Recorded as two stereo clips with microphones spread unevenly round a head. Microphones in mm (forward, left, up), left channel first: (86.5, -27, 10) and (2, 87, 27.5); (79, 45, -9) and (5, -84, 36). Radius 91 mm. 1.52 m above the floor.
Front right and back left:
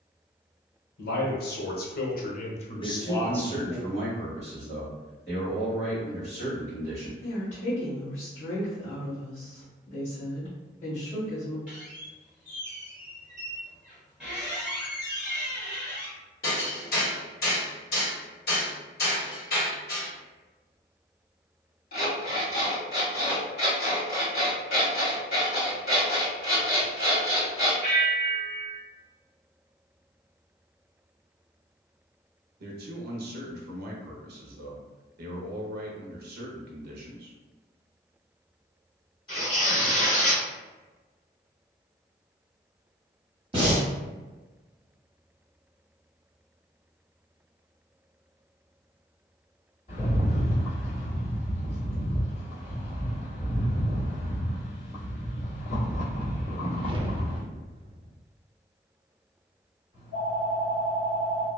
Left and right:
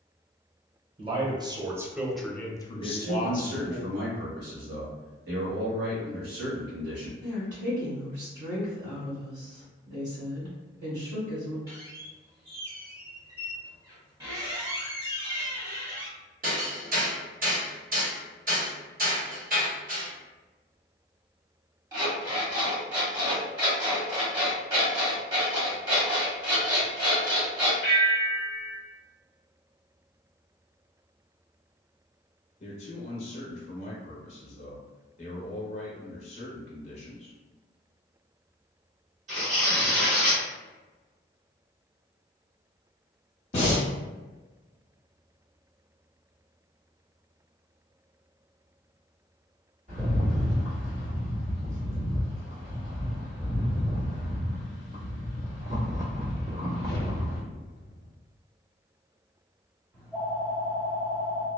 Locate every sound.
1.0 s a man speaking: 60° right, 1.0 m; by 3.8 s 35° left, 0.9 m
2.8 s a man speaking: 105° right, 1.2 m
7.2 s a woman speaking: 110° right, 1.6 m
11.7 s a squeak: 155° right, 1.6 m
16.4 s hammering: 100° right, 1.5 m
21.9 s an alarm clock: 75° right, 1.6 m
27.8 s a bell: 155° left, 1.4 m
32.6 s a man speaking: 110° left, 0.6 m
39.3 s tearing paper: 125° right, 1.2 m
43.5 s breathing: 115° left, 1.2 m
49.9 s a rattle: 110° right, 1.5 m
56.7 s a whoosh: 65° left, 0.6 m
59.9 s a phone ringing: 170° left, 1.1 m